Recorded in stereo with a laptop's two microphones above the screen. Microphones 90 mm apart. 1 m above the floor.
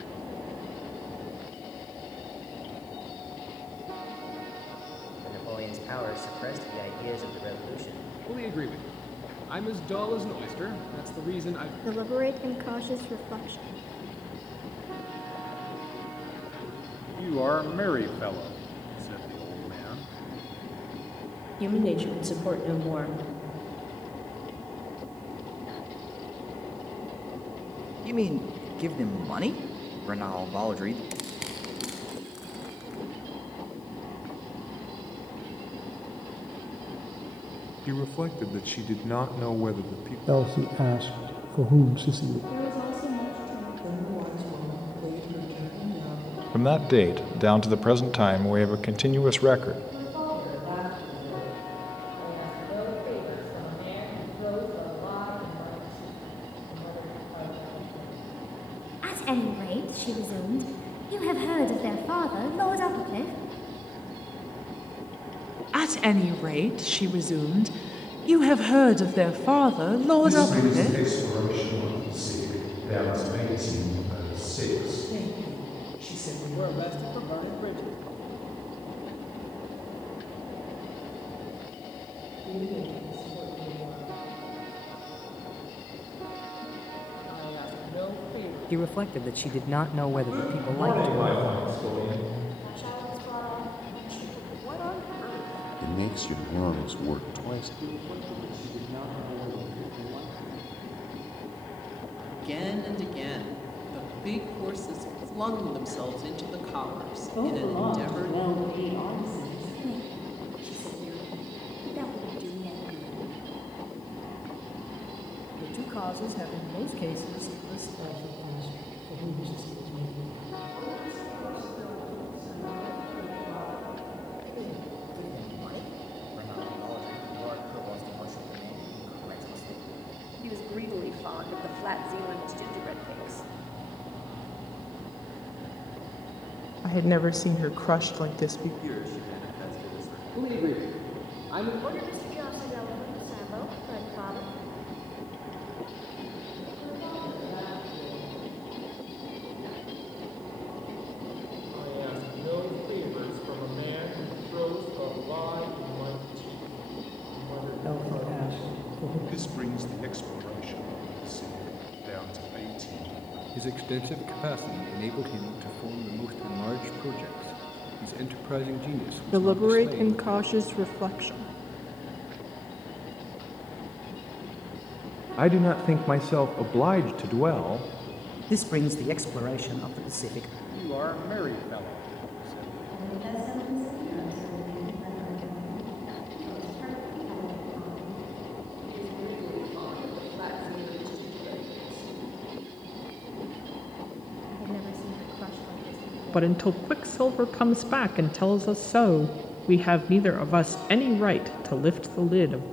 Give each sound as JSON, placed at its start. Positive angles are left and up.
{"t": 5.2, "sound": "a man speaking", "side_deg": 30, "distance_m": 3.5}
{"t": 8.3, "sound": "a man speaking", "side_deg": 10, "distance_m": 0.9}
{"t": 11.8, "sound": "a woman speaking", "side_deg": -25, "distance_m": 1.4}
{"t": 17.2, "sound": "a man speaking", "side_deg": 30, "distance_m": 1.4}
{"t": 21.6, "sound": "a woman speaking", "side_deg": 5, "distance_m": 2.0}
{"t": 28.0, "sound": "a man speaking", "side_deg": -10, "distance_m": 1.2}
{"t": 31.1, "sound": "crushing", "side_deg": -5, "distance_m": 2.5}
{"t": 37.9, "sound": "a man speaking", "side_deg": 15, "distance_m": 0.9}
{"t": 40.3, "sound": "a man speaking", "side_deg": -55, "distance_m": 0.6}
{"t": 42.5, "sound": "a woman speaking", "side_deg": 75, "distance_m": 2.5}
{"t": 43.8, "sound": "a woman speaking", "side_deg": -70, "distance_m": 3.5}
{"t": 46.5, "sound": "a man speaking", "side_deg": -5, "distance_m": 0.6}
{"t": 49.9, "sound": "a woman speaking", "side_deg": -85, "distance_m": 7.5}
{"t": 52.1, "sound": "a woman speaking", "side_deg": 85, "distance_m": 4.0}
{"t": 59.0, "sound": "a woman speaking", "side_deg": 20, "distance_m": 2.0}
{"t": 65.7, "sound": "a woman speaking", "side_deg": -10, "distance_m": 1.4}
{"t": 70.2, "sound": "a man speaking", "side_deg": -10, "distance_m": 5.5}
{"t": 75.1, "sound": "a woman speaking", "side_deg": 10, "distance_m": 5.5}
{"t": 76.5, "sound": "a man speaking", "side_deg": 85, "distance_m": 1.6}
{"t": 82.5, "sound": "a woman speaking", "side_deg": 35, "distance_m": 3.5}
{"t": 87.3, "sound": "a woman speaking", "side_deg": 65, "distance_m": 1.6}
{"t": 88.7, "sound": "a man speaking", "side_deg": 15, "distance_m": 0.6}
{"t": 90.3, "sound": "a man speaking", "side_deg": -25, "distance_m": 3.5}
{"t": 92.6, "sound": "a woman speaking", "side_deg": 70, "distance_m": 5.0}
{"t": 94.3, "sound": "a woman speaking", "side_deg": 30, "distance_m": 2.5}
{"t": 95.8, "sound": "a man speaking", "side_deg": 70, "distance_m": 1.4}
{"t": 97.8, "sound": "a man speaking", "side_deg": -60, "distance_m": 2.5}
{"t": 102.2, "sound": "a woman speaking", "side_deg": 0, "distance_m": 2.0}
{"t": 107.3, "sound": "a woman speaking", "side_deg": 80, "distance_m": 2.5}
{"t": 109.8, "sound": "a woman speaking", "side_deg": -15, "distance_m": 2.0}
{"t": 115.6, "sound": "a man speaking", "side_deg": 20, "distance_m": 1.8}
{"t": 118.0, "sound": "a man speaking", "side_deg": -70, "distance_m": 2.5}
{"t": 120.7, "sound": "a woman speaking", "side_deg": -20, "distance_m": 10.0}
{"t": 124.4, "sound": "a man speaking", "side_deg": -45, "distance_m": 4.0}
{"t": 130.4, "sound": "a woman speaking", "side_deg": -30, "distance_m": 1.6}
{"t": 136.8, "sound": "a woman speaking", "side_deg": 40, "distance_m": 0.8}
{"t": 138.8, "sound": "a man speaking", "side_deg": 30, "distance_m": 1.7}
{"t": 140.4, "sound": "a man speaking", "side_deg": -60, "distance_m": 1.8}
{"t": 141.8, "sound": "a woman speaking", "side_deg": -15, "distance_m": 4.5}
{"t": 146.8, "sound": "a woman speaking", "side_deg": 65, "distance_m": 5.5}
{"t": 151.7, "sound": "a woman speaking", "side_deg": -70, "distance_m": 3.5}
{"t": 157.8, "sound": "a man speaking", "side_deg": -20, "distance_m": 1.6}
{"t": 159.3, "sound": "a man speaking", "side_deg": 10, "distance_m": 1.8}
{"t": 163.5, "sound": "a man speaking", "side_deg": -20, "distance_m": 1.1}
{"t": 169.3, "sound": "a woman speaking", "side_deg": -30, "distance_m": 0.9}
{"t": 175.4, "sound": "a man speaking", "side_deg": 5, "distance_m": 0.9}
{"t": 178.5, "sound": "a man speaking", "side_deg": 25, "distance_m": 1.3}
{"t": 180.7, "sound": "a man speaking", "side_deg": 45, "distance_m": 2.0}
{"t": 182.9, "sound": "a woman speaking", "side_deg": -15, "distance_m": 6.5}
{"t": 188.9, "sound": "a woman speaking", "side_deg": -60, "distance_m": 5.0}
{"t": 194.5, "sound": "a woman speaking", "side_deg": -25, "distance_m": 1.4}
{"t": 196.3, "sound": "a woman speaking", "side_deg": 10, "distance_m": 0.6}